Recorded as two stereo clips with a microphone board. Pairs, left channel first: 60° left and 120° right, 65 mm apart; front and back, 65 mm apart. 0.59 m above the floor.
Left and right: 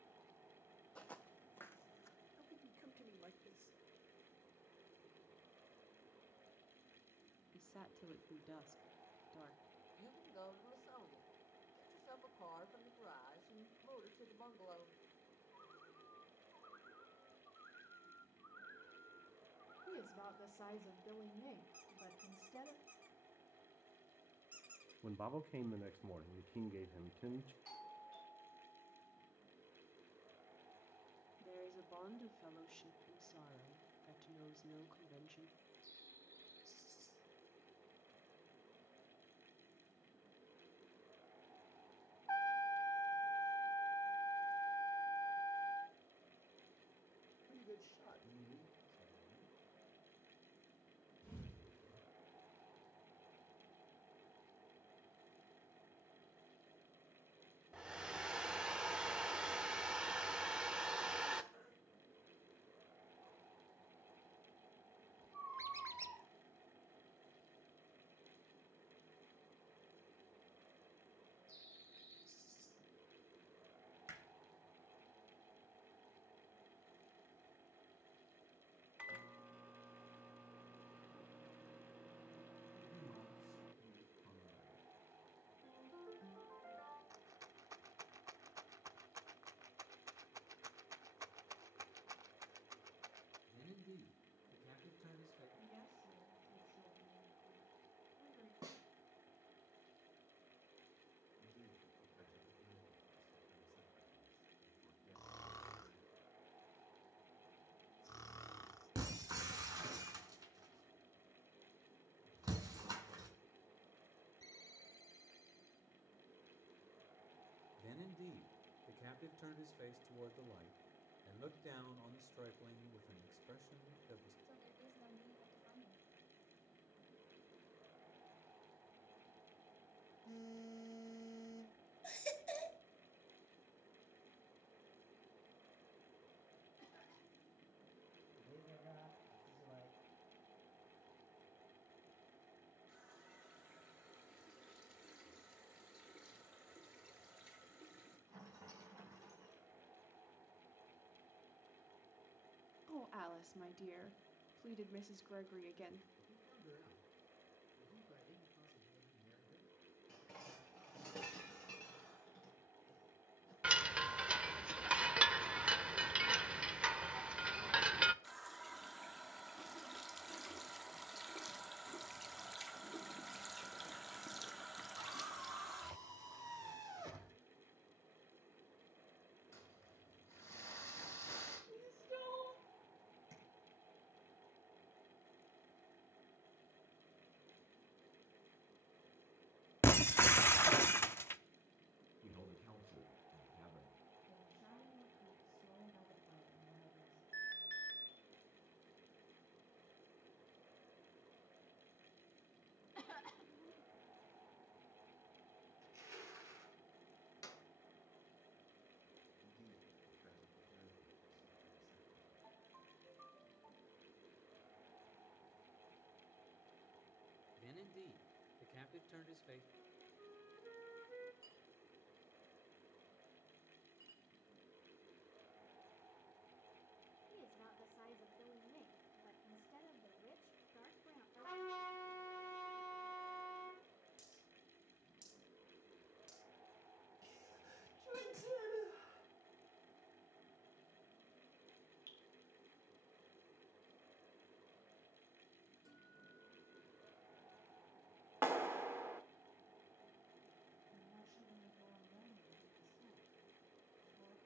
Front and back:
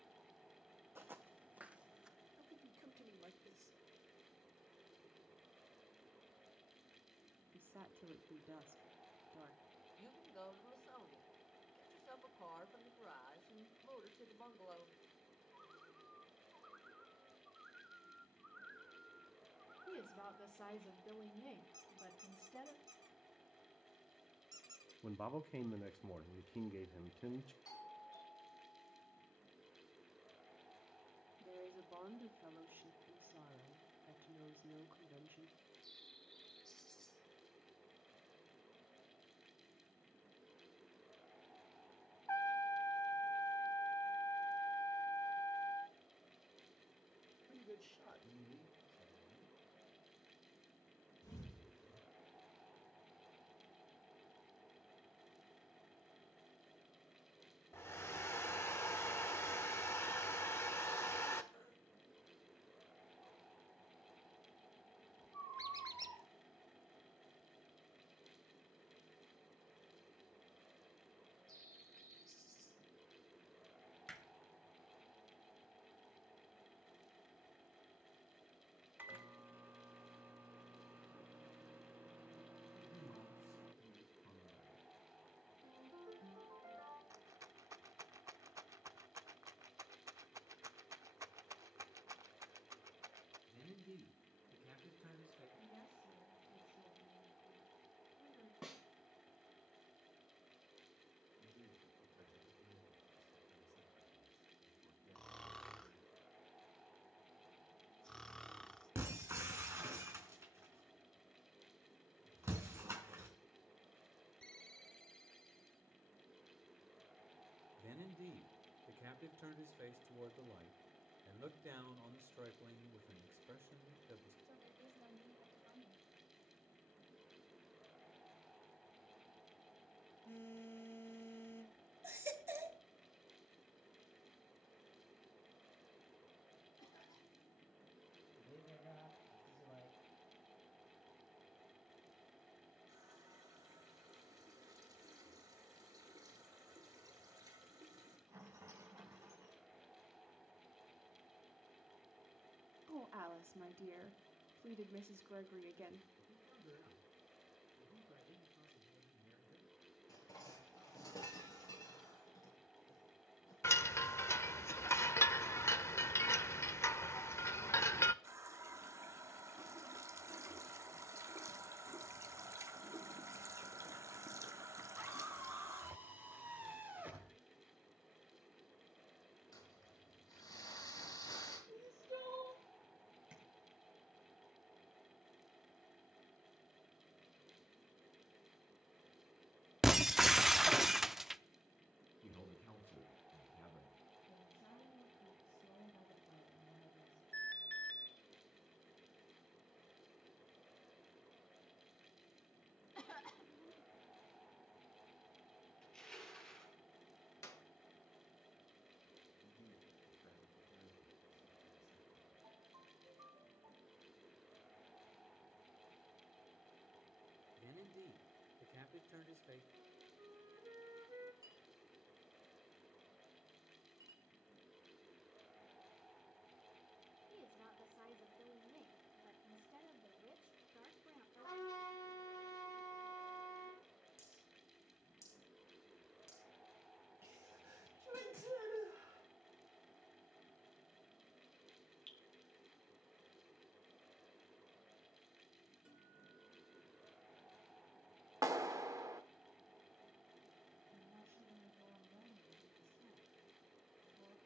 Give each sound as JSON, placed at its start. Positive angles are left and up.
{"t": 0.9, "sound": "footsteps", "azimuth_deg": 135, "distance_m": 1.5}
{"t": 2.4, "sound": "a man speaking", "azimuth_deg": -165, "distance_m": 1.7}
{"t": 7.5, "sound": "a woman speaking", "azimuth_deg": 135, "distance_m": 0.9}
{"t": 9.9, "sound": "a woman speaking", "azimuth_deg": 80, "distance_m": 1.8}
{"t": 15.5, "sound": "a bird", "azimuth_deg": 100, "distance_m": 1.7}
{"t": 19.9, "sound": "a woman speaking", "azimuth_deg": 65, "distance_m": 1.8}
{"t": 21.7, "sound": "a squeak", "azimuth_deg": 175, "distance_m": 1.2}
{"t": 25.0, "sound": "a man speaking", "azimuth_deg": -80, "distance_m": 0.7}
{"t": 27.6, "sound": "a doorbell", "azimuth_deg": -15, "distance_m": 9.0}
{"t": 31.4, "sound": "a woman speaking", "azimuth_deg": 140, "distance_m": 1.5}
{"t": 35.6, "sound": "a bird", "azimuth_deg": -80, "distance_m": 1.6}
{"t": 42.3, "sound": "a trumpet", "azimuth_deg": 40, "distance_m": 0.7}
{"t": 47.5, "sound": "a man speaking", "azimuth_deg": 85, "distance_m": 1.8}
{"t": 51.2, "sound": "a thud", "azimuth_deg": 5, "distance_m": 6.0}
{"t": 57.7, "sound": "a hair dryer", "azimuth_deg": -45, "distance_m": 1.5}
{"t": 61.5, "sound": "a baby crying", "azimuth_deg": -40, "distance_m": 8.0}
{"t": 65.6, "sound": "a squeak", "azimuth_deg": -165, "distance_m": 1.1}
{"t": 71.5, "sound": "a bird", "azimuth_deg": -160, "distance_m": 7.0}
{"t": 74.1, "sound": "hammering", "azimuth_deg": -80, "distance_m": 3.5}
{"t": 79.0, "sound": "a microwave", "azimuth_deg": -160, "distance_m": 1.0}
{"t": 82.7, "sound": "a man speaking", "azimuth_deg": 20, "distance_m": 5.0}
{"t": 85.6, "sound": "a ringtone", "azimuth_deg": -165, "distance_m": 6.0}
{"t": 87.1, "sound": "a rattle", "azimuth_deg": -145, "distance_m": 0.6}
{"t": 93.5, "sound": "a man speaking", "azimuth_deg": -110, "distance_m": 5.0}
{"t": 95.6, "sound": "a woman speaking", "azimuth_deg": -45, "distance_m": 6.5}
{"t": 98.6, "sound": "a snare drum", "azimuth_deg": -95, "distance_m": 4.5}
{"t": 101.4, "sound": "a man speaking", "azimuth_deg": -170, "distance_m": 7.5}
{"t": 105.2, "sound": "snoring", "azimuth_deg": 80, "distance_m": 0.9}
{"t": 109.0, "sound": "breaking glass", "azimuth_deg": -135, "distance_m": 3.0}
{"t": 114.4, "sound": "a ringtone", "azimuth_deg": 75, "distance_m": 1.9}
{"t": 117.8, "sound": "a man speaking", "azimuth_deg": -135, "distance_m": 2.0}
{"t": 124.5, "sound": "a woman speaking", "azimuth_deg": -145, "distance_m": 2.5}
{"t": 130.2, "sound": "a phone buzzing", "azimuth_deg": 55, "distance_m": 0.7}
{"t": 132.0, "sound": "a baby crying", "azimuth_deg": 135, "distance_m": 2.0}
{"t": 136.8, "sound": "a cough", "azimuth_deg": 0, "distance_m": 9.5}
{"t": 138.4, "sound": "a man speaking", "azimuth_deg": -65, "distance_m": 3.5}
{"t": 142.9, "sound": "a running tap", "azimuth_deg": 175, "distance_m": 7.5}
{"t": 148.3, "sound": "a rattle", "azimuth_deg": -140, "distance_m": 6.0}
{"t": 152.9, "sound": "a woman speaking", "azimuth_deg": 155, "distance_m": 1.4}
{"t": 156.2, "sound": "a man speaking", "azimuth_deg": -140, "distance_m": 7.0}
{"t": 160.1, "sound": "dishes clattering", "azimuth_deg": -15, "distance_m": 7.5}
{"t": 163.6, "sound": "a chime", "azimuth_deg": -45, "distance_m": 0.6}
{"t": 168.2, "sound": "a running tap", "azimuth_deg": 155, "distance_m": 0.5}
{"t": 175.0, "sound": "a scream", "azimuth_deg": -120, "distance_m": 7.0}
{"t": 179.5, "sound": "crumpling", "azimuth_deg": 15, "distance_m": 8.0}
{"t": 181.7, "sound": "crying", "azimuth_deg": -160, "distance_m": 3.0}
{"t": 183.3, "sound": "tapping", "azimuth_deg": -105, "distance_m": 6.5}
{"t": 189.8, "sound": "breaking glass", "azimuth_deg": 100, "distance_m": 0.6}
{"t": 192.2, "sound": "a man speaking", "azimuth_deg": -60, "distance_m": 4.5}
{"t": 194.3, "sound": "a woman speaking", "azimuth_deg": -30, "distance_m": 6.5}
{"t": 197.3, "sound": "an alarm", "azimuth_deg": 40, "distance_m": 2.0}
{"t": 202.9, "sound": "a cough", "azimuth_deg": 45, "distance_m": 1.0}
{"t": 205.8, "sound": "crushing", "azimuth_deg": -80, "distance_m": 5.0}
{"t": 207.4, "sound": "a clap", "azimuth_deg": 35, "distance_m": 2.0}
{"t": 209.4, "sound": "a man speaking", "azimuth_deg": -30, "distance_m": 9.5}
{"t": 212.4, "sound": "a ringtone", "azimuth_deg": 165, "distance_m": 4.0}
{"t": 217.6, "sound": "a man speaking", "azimuth_deg": 145, "distance_m": 1.3}
{"t": 219.7, "sound": "a flute", "azimuth_deg": -165, "distance_m": 3.5}
{"t": 221.4, "sound": "a clink", "azimuth_deg": -155, "distance_m": 4.5}
{"t": 227.3, "sound": "a woman speaking", "azimuth_deg": 115, "distance_m": 1.9}
{"t": 231.3, "sound": "a trumpet", "azimuth_deg": -5, "distance_m": 9.5}
{"t": 234.2, "sound": "a dropped coin", "azimuth_deg": -40, "distance_m": 9.0}
{"t": 237.2, "sound": "a sneeze", "azimuth_deg": -135, "distance_m": 4.0}
{"t": 242.1, "sound": "dripping", "azimuth_deg": -75, "distance_m": 3.5}
{"t": 245.8, "sound": "a guitar", "azimuth_deg": -105, "distance_m": 5.5}
{"t": 248.4, "sound": "a clap", "azimuth_deg": -165, "distance_m": 1.4}
{"t": 250.9, "sound": "a woman speaking", "azimuth_deg": -145, "distance_m": 8.0}